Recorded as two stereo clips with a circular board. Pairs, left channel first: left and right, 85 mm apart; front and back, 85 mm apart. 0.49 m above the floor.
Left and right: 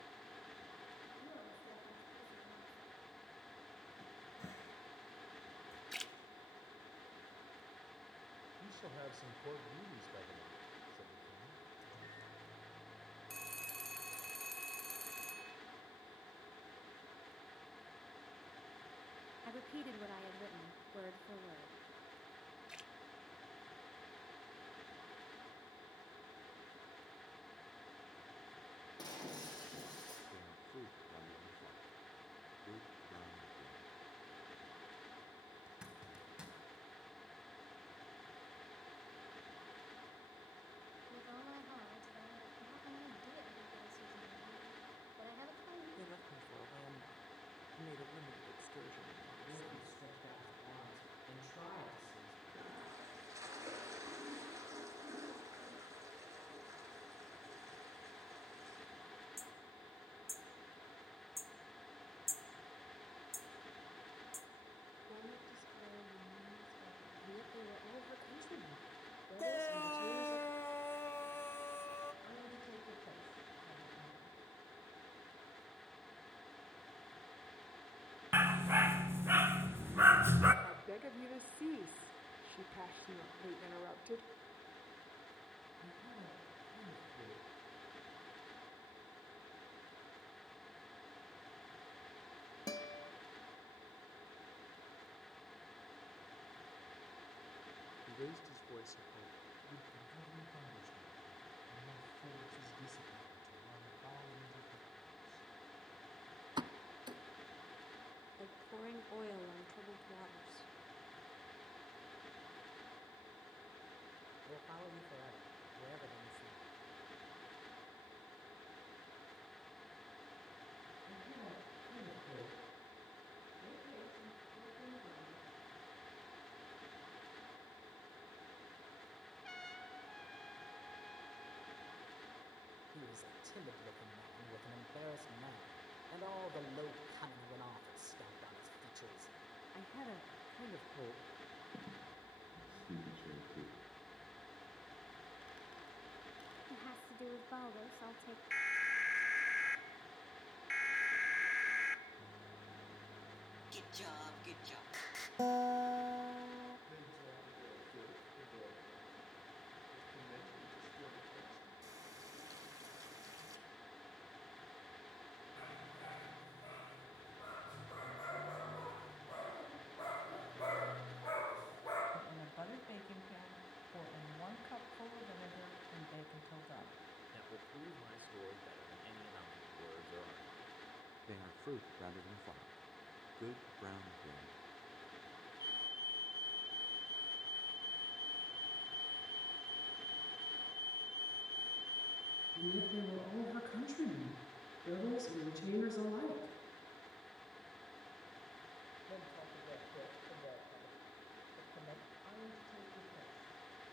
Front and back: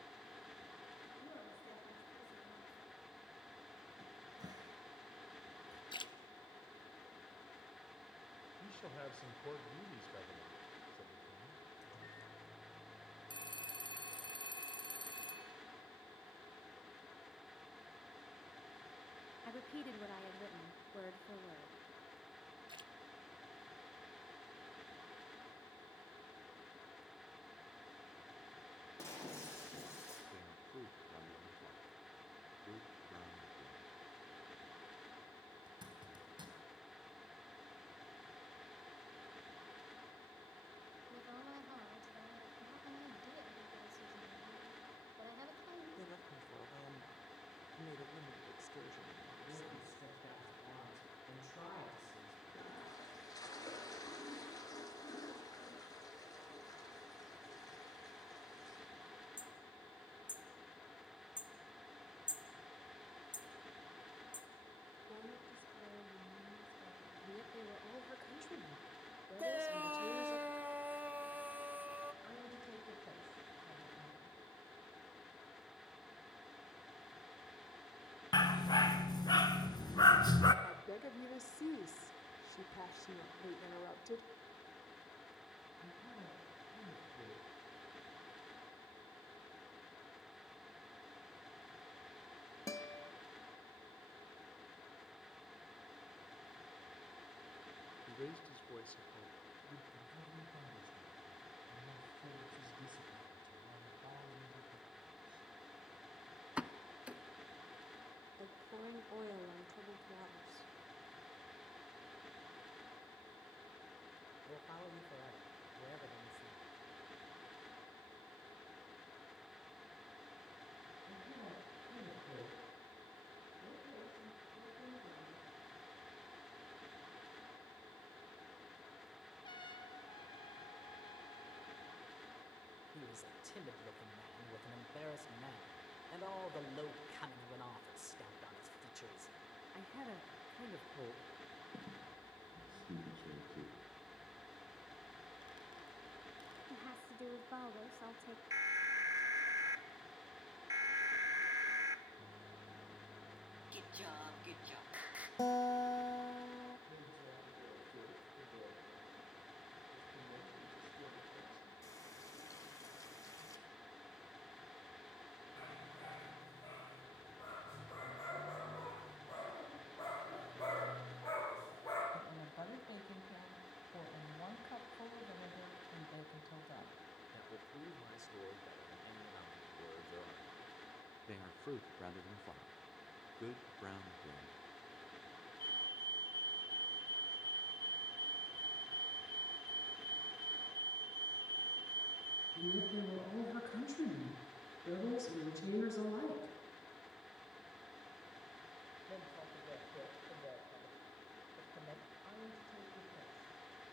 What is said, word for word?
She'll have some pork beauties coming up. I repeated what I had written, word for word. Fruit from the flock. Fruit from the flock. With all my heart, but I'm not going to do it because he's not here. But I have a claim. They left me for a landmark. Made a limited excursion. Wilton stretched out his arms and tried to seize it. They were over easily. I'm going to take your place. I beg of you to cease, she passionately interrupted. He raised his voice and called, "You can hardly understand. I have forced his discipline to run foul in the like pouring oil on troubled waters. We'll follow you forever, wherever they may see. He was a timid-looking man with an embarrassed manner, and all the low cunning of an office stamped on his features. I had a kind of hope. It has to do with Baldos. I'll take... Good job, good job. Please my sword better than any amount of words or art. They are fruit rather than flour. Good brown bread. And yet they were all her countrymen, rebels and retainers alike. Then talk to that book, the world, but commit iron to take your place.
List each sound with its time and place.
1.2 s a woman speaking: 60° left, 8.5 m; by 3.0 s 50° left, 7 m
4.0 s a cupboard door: 145° left, 3 m
5.9 s a splash: 5° left, 1.1 m
8.6 s a man speaking: 75° right, 1.5 m
11.8 s a microwave: 45° left, 1.8 m
13.3 s a phone ringing: straight ahead, 1.7 m
19.4 s a woman speaking: 45° right, 0.8 m
22.7 s a splash: 170° right, 0.7 m
29.0 s breaking glass: 55° left, 7.5 m
30.3 s a man speaking: 110° left, 1.4 m
35.7 s a zipper: 170° right, 4 m
41.1 s a woman speaking: 140° right, 2.5 m
46.0 s a woman speaking: 35° left, 1.1 m
49.4 s a man speaking: 55° left, 10 m
52.5 s a toilet flushing: 40° right, 3.5 m
59.4 s hammering: straight behind, 1.3 m
65.1 s a woman speaking: 115° right, 2.5 m
67.2 s a woman speaking: 85° left, 1.7 m
69.4 s a shout: 125° left, 1.1 m
72.2 s a woman speaking: 95° left, 3.5 m
78.3 s a dog barking: 30° right, 1.5 m
80.6 s a woman speaking: 25° right, 1.1 m
85.8 s a man speaking: 75° right, 5.5 m
92.7 s a guitar: 50° left, 1.0 m
98.1 s a man speaking: 70° left, 0.9 m
99.9 s a man speaking: 175° left, 3.5 m
106.6 s a pop: 105° right, 0.9 m
108.4 s a woman speaking: 170° left, 1.2 m
114.5 s a man speaking: 40° right, 1.3 m
121.1 s a man speaking: 135° right, 7 m
123.6 s a woman speaking: 160° right, 6 m
129.4 s a trumpet: 5° left, 2.5 m
132.9 s a man speaking: 95° right, 1.6 m
139.7 s a man speaking: 125° left, 1.0 m
141.7 s a squeak: 165° right, 5 m
146.7 s a woman speaking: 140° left, 1.0 m
148.5 s an alarm: 175° left, 1.4 m
152.2 s a microwave: 130° left, 0.7 m
153.7 s singing: 175° left, 1.3 m
155.4 s a guitar: 40° right, 0.8 m
156.9 s a man speaking: 175° left, 7 m
161.8 s a running tap: 45° right, 3.5 m
165.6 s a dog barking: 55° left, 9.5 m
172.1 s a woman speaking: 30° left, 2.5 m
177.3 s a man speaking: 25° right, 1.7 m
181.3 s a man speaking: 75° right, 0.9 m
185.6 s a fire alarm: 65° left, 4.5 m
192.6 s a woman speaking: 50° left, 8.5 m
199.1 s a man speaking: 85° left, 2 m
202.2 s a woman speaking: 130° right, 3 m